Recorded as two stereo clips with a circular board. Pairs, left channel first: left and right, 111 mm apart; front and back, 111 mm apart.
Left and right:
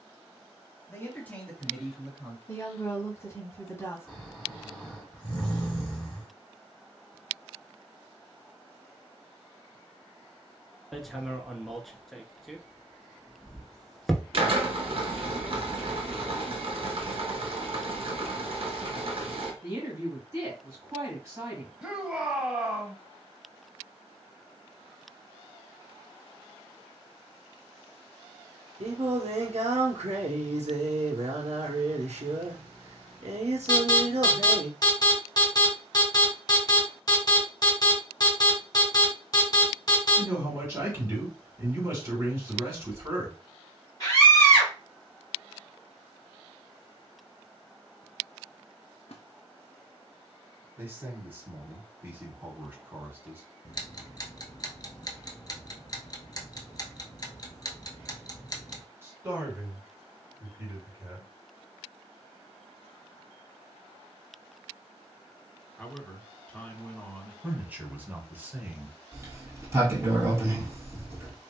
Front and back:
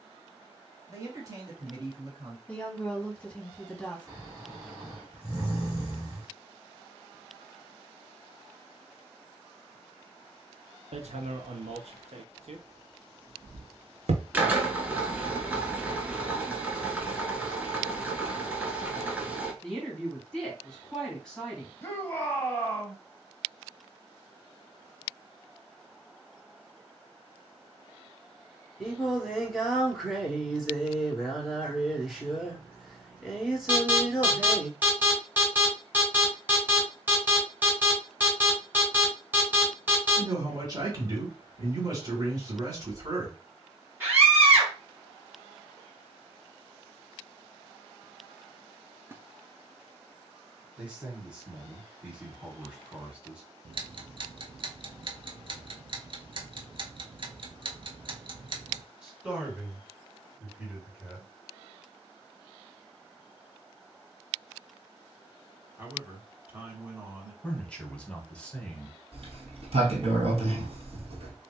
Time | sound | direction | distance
0.9 | a man speaking | 135° left | 1.3 m
2.5 | a woman speaking | 60° left | 1.2 m
4.1 | snoring | 165° left | 1.9 m
10.9 | hammering | straight behind | 0.5 m
14.3 | a drill | 105° right | 0.9 m
19.6 | a woman speaking | 75° right | 1.7 m
21.8 | a shout | 25° right | 1.0 m
28.8 | singing | 95° right | 1.0 m
33.7 | an alarm | 120° left | 1.6 m
40.1 | a man speaking | 145° right | 2 m
44.0 | a scream | 125° left | 1.2 m
49.1 | a splash | 110° left | 0.5 m
50.8 | a man speaking | 120° right | 1.0 m
53.6 | ticking | 140° left | 0.6 m
59.0 | a man speaking | 110° right | 1.3 m
65.8 | a man speaking | 145° left | 1.1 m
67.4 | a man speaking | 60° right | 1.0 m
69.1 | a sliding door | 155° right | 1.1 m